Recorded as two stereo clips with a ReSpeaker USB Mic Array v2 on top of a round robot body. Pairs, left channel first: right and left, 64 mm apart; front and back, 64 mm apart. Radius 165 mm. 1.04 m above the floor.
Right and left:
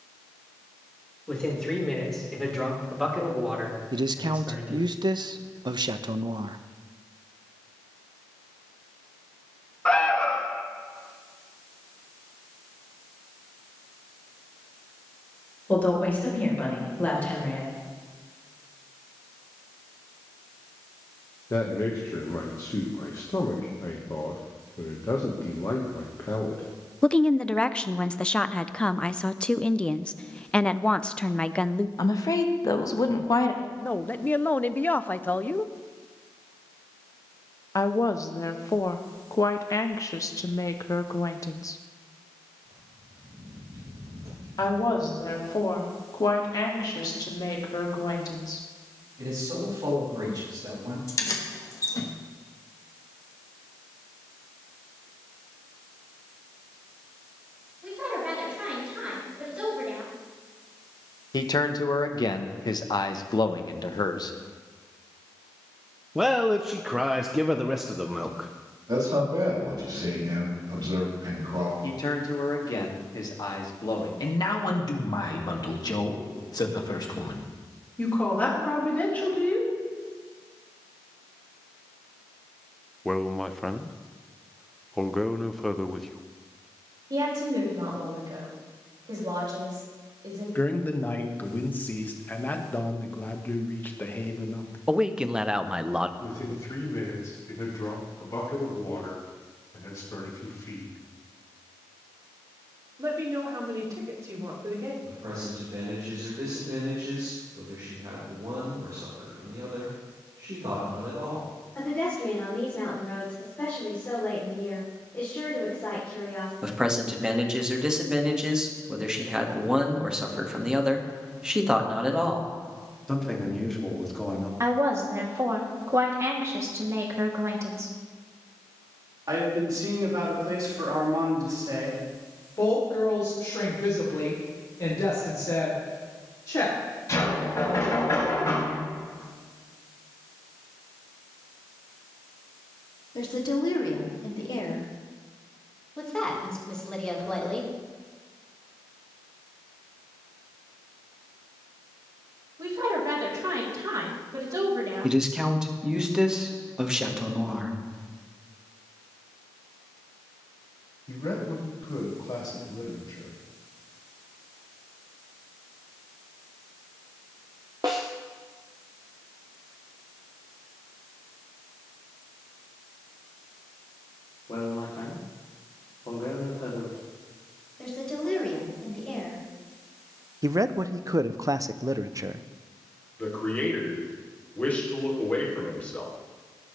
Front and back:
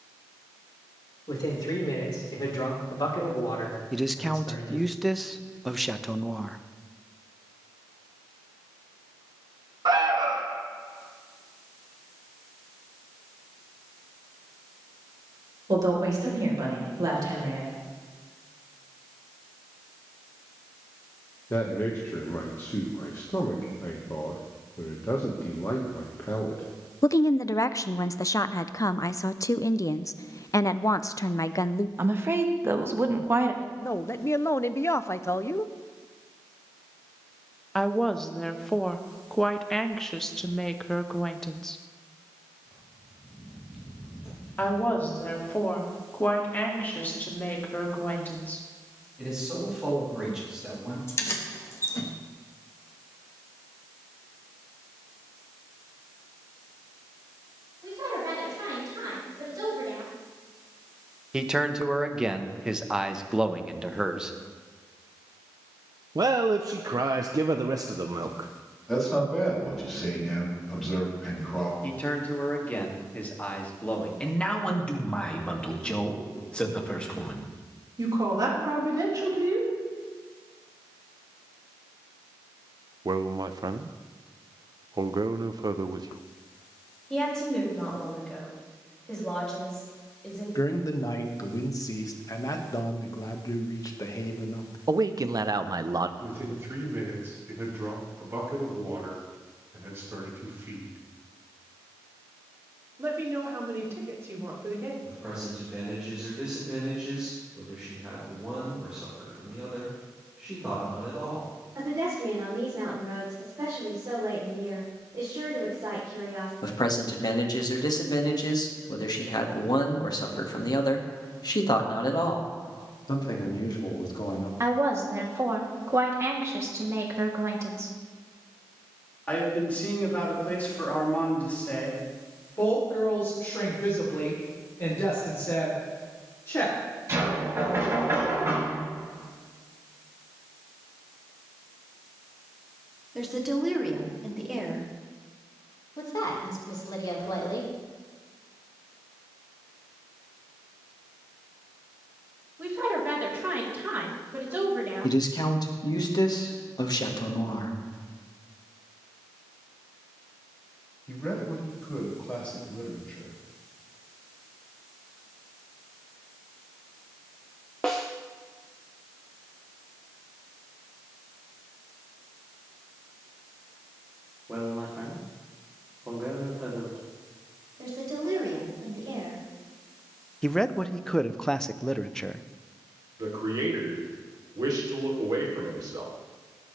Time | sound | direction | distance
1.3 | a man speaking | 10° right | 4.5 m
3.9 | a man speaking | 90° left | 0.7 m
9.8 | an alarm | 165° right | 1.2 m
15.7 | a woman speaking | 155° right | 4 m
21.5 | a man speaking | 50° right | 1.7 m
27.0 | a woman speaking | 15° right | 0.6 m
32.0 | a woman speaking | 125° right | 1.2 m
33.6 | a woman speaking | 30° right | 0.7 m
37.8 | a woman speaking | 80° right | 0.9 m
42.6 | footsteps | 95° left | 7 m
44.6 | a woman speaking | 65° right | 2.5 m
49.2 | a man speaking | 100° left | 7 m
51.1 | keys jangling | 50° right | 1.6 m
57.8 | a woman speaking | 160° left | 6.5 m
61.3 | a man speaking | 100° right | 1.2 m
66.2 | a man speaking | 175° left | 0.9 m
68.9 | a man speaking | 85° left | 6.5 m
71.8 | a man speaking | 65° right | 2.5 m
74.2 | a man speaking | 75° right | 2.5 m
78.0 | a woman speaking | 155° right | 4.5 m
83.0 | a man speaking | 175° right | 0.9 m
87.1 | a woman speaking | 80° left | 5.5 m
90.5 | a man speaking | 25° right | 1.8 m
94.9 | a man speaking | 170° left | 0.9 m
96.2 | a man speaking | 125° right | 6 m
103.0 | a woman speaking | 130° left | 3 m
105.0 | a man speaking | 105° left | 5 m
111.8 | a woman speaking | 145° right | 3.5 m
116.6 | a man speaking | 10° left | 2.0 m
123.1 | a man speaking | straight ahead | 2.5 m
124.6 | a woman speaking | 135° left | 3 m
129.3 | a man speaking | 70° left | 5 m
132.6 | a woman speaking | 50° right | 3.5 m
137.1 | knocking | 130° right | 7.5 m
143.2 | a woman speaking | 90° right | 2.5 m
146.0 | a woman speaking | 10° right | 4 m
152.6 | a woman speaking | 120° left | 3.5 m
155.0 | a man speaking | 10° left | 1.9 m
161.1 | a man speaking | 70° right | 6 m
167.8 | a snare drum | 70° left | 0.5 m
174.5 | a man speaking | 105° right | 3 m
177.8 | a woman speaking | 165° right | 5 m
180.4 | a man speaking | 80° left | 0.8 m
183.2 | a man speaking | 155° right | 3 m